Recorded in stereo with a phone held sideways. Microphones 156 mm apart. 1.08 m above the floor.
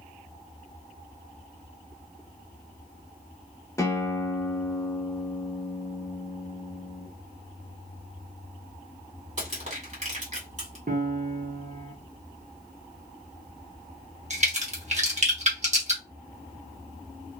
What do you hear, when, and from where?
3.8 s a guitar: 20° left (ahead or behind), 0.8 m
9.4 s crushing: 50° right (ahead or behind), 1.7 m
10.9 s a piano: 65° right (ahead or behind), 0.7 m
14.3 s a crack: 45° right (ahead or behind), 1.0 m